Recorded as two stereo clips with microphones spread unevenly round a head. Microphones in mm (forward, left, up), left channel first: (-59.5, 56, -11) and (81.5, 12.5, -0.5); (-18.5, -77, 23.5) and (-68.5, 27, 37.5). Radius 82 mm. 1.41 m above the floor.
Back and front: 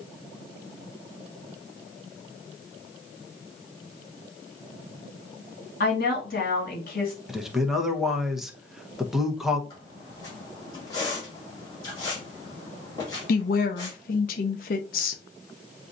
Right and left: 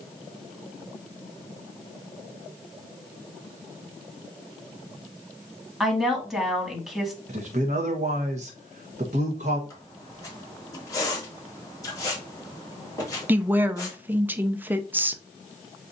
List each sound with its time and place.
5.8 s a woman speaking: 155° right, 2 m
7.3 s a man speaking: 70° left, 1.1 m
9.7 s a squeak: 125° right, 2 m
13.3 s a woman speaking: 165° right, 0.6 m